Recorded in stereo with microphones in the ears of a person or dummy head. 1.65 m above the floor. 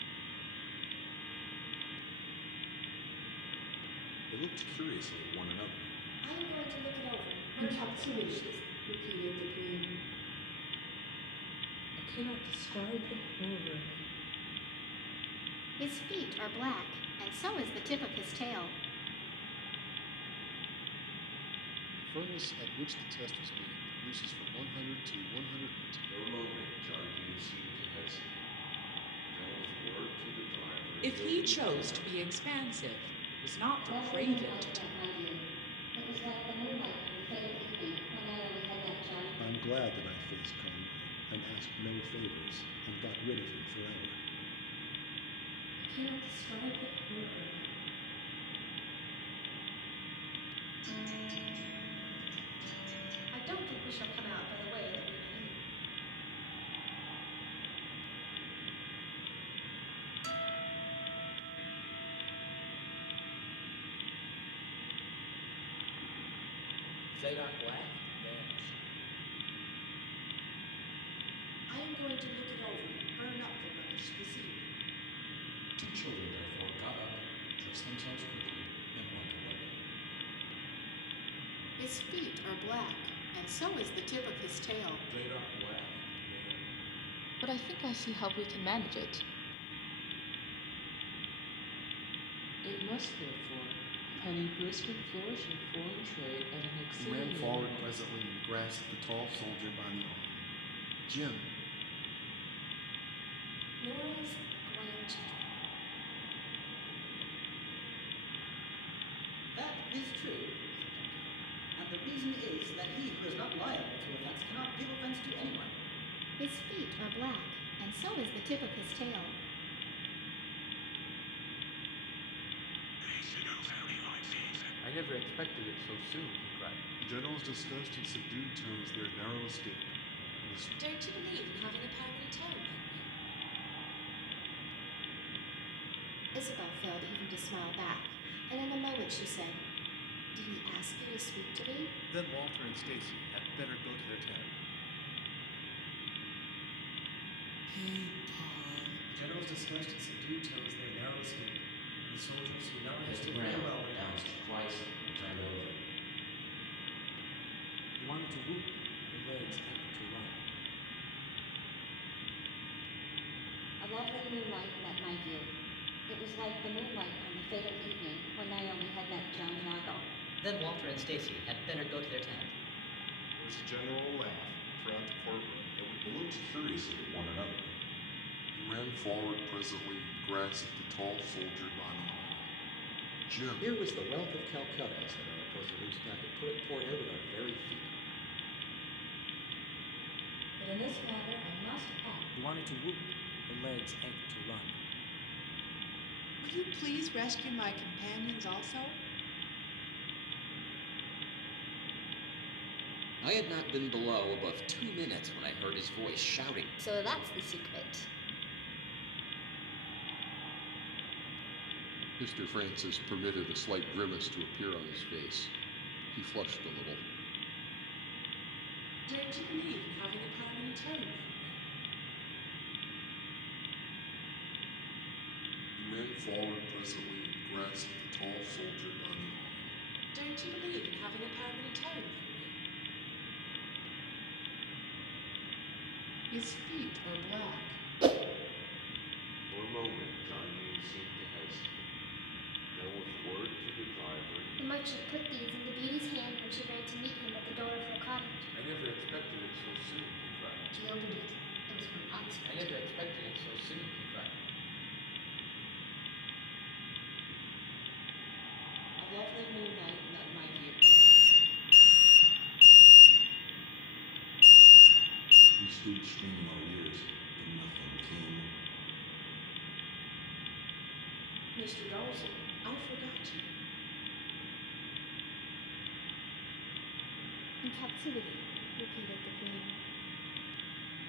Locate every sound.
4.3 s a man speaking: 65° left (ahead or behind), 0.6 m
6.2 s a woman speaking: 60° right (ahead or behind), 5 m
7.6 s a woman speaking: 75° right (ahead or behind), 4 m
12.0 s a woman speaking: 15° left (ahead or behind), 1.2 m
15.8 s a woman speaking: centre (ahead or behind), 0.9 m
22.0 s a man speaking: 30° right (ahead or behind), 0.7 m
26.1 s a man speaking: 55° right (ahead or behind), 5 m
31.0 s a woman speaking: 40° right (ahead or behind), 0.8 m
33.8 s a woman speaking: 40° right (ahead or behind), 4.5 m
39.4 s a man speaking: 70° left (ahead or behind), 0.6 m
45.8 s a woman speaking: 80° right, 3 m
50.8 s a guitar: 75° right (ahead or behind), 4.5 m
53.3 s a woman speaking: 30° right (ahead or behind), 3.5 m
60.2 s a guitar: 75° right (ahead or behind), 1.2 m
67.1 s a man speaking: 50° left (ahead or behind), 1.3 m
71.7 s a woman speaking: 70° right (ahead or behind), 3 m
75.8 s a man speaking: 80° right, 3 m
81.8 s a woman speaking: 70° left (ahead or behind), 1.2 m
85.1 s a man speaking: 55° right (ahead or behind), 1.5 m
87.4 s a woman speaking: 25° left (ahead or behind), 0.6 m
92.6 s a woman speaking: 20° left (ahead or behind), 0.9 m
97.0 s a man speaking: 25° right (ahead or behind), 0.8 m
103.8 s a woman speaking: 30° right (ahead or behind), 3.5 m
109.5 s a man speaking: 90° right, 3.5 m
116.4 s a woman speaking: 35° right (ahead or behind), 0.7 m
123.0 s whispering: 75° left (ahead or behind), 0.6 m
124.8 s a man speaking: 10° left (ahead or behind), 0.5 m
127.0 s a man speaking: 5° right (ahead or behind), 0.6 m
130.8 s a woman speaking: 55° right (ahead or behind), 1.7 m
136.3 s a woman speaking: 45° right (ahead or behind), 1.2 m
142.1 s a man speaking: 55° left (ahead or behind), 0.7 m
147.7 s a woman speaking: 75° right (ahead or behind), 4.5 m
149.1 s a man speaking: 80° right, 3 m
153.0 s a man speaking: 85° right, 3.5 m
158.0 s a man speaking: 35° left (ahead or behind), 1.1 m
163.8 s a woman speaking: 5° left (ahead or behind), 1.4 m
170.4 s a man speaking: 5° left (ahead or behind), 1.6 m
173.4 s a man speaking: 80° left, 1.4 m
176.0 s a man speaking: 20° right (ahead or behind), 1.9 m
178.6 s a man speaking: 10° left (ahead or behind), 0.9 m
183.6 s a man speaking: 10° left (ahead or behind), 0.9 m
190.6 s a woman speaking: 60° right (ahead or behind), 1.5 m
192.4 s a man speaking: 30° left (ahead or behind), 0.5 m
196.4 s a woman speaking: 50° left (ahead or behind), 0.8 m
203.2 s a man speaking: 55° right (ahead or behind), 0.7 m
206.8 s a woman speaking: 5° left (ahead or behind), 0.9 m
212.2 s a man speaking: 35° right (ahead or behind), 0.5 m
219.1 s a woman speaking: 70° right (ahead or behind), 3 m
225.8 s a man speaking: 40° left (ahead or behind), 1.3 m
230.1 s a woman speaking: 15° right (ahead or behind), 2 m
236.3 s a woman speaking: 40° right (ahead or behind), 2.5 m
238.0 s a whoosh: 25° right (ahead or behind), 0.6 m
239.5 s a man speaking: 15° right (ahead or behind), 1.6 m
244.6 s a woman speaking: 25° right (ahead or behind), 1.1 m
248.5 s a man speaking: 65° right (ahead or behind), 4.5 m
250.7 s a woman speaking: 25° right (ahead or behind), 4 m
252.4 s a man speaking: 25° right (ahead or behind), 2.5 m
259.0 s a woman speaking: 65° right (ahead or behind), 5 m
260.8 s an alarm: 30° left (ahead or behind), 1.4 m
265.6 s a man speaking: 60° right (ahead or behind), 1.1 m
271.6 s a woman speaking: 65° right (ahead or behind), 4 m
277.6 s a woman speaking: 25° left (ahead or behind), 0.5 m